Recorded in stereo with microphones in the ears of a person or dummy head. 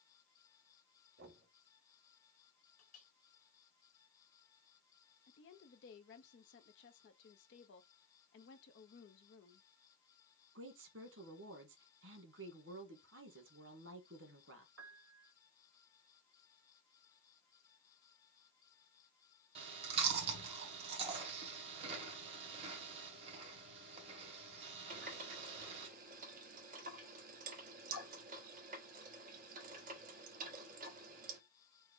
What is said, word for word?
At the end of the day, Remsen sent the chestnut to his stable and went to Orun's room. Great spiritual rewards and great worldly prizes were alike within her grasp.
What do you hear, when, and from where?
1.2 s knocking: 60° right (ahead or behind), 1.9 m
2.8 s a clink: 55° left (ahead or behind), 1.3 m
5.3 s a woman speaking: 55° left (ahead or behind), 0.8 m
10.6 s a woman speaking: 60° right (ahead or behind), 1.3 m
14.8 s a piano: 65° right (ahead or behind), 0.5 m
19.6 s chewing: 40° right (ahead or behind), 2 m
24.9 s a running tap: 50° right (ahead or behind), 1.6 m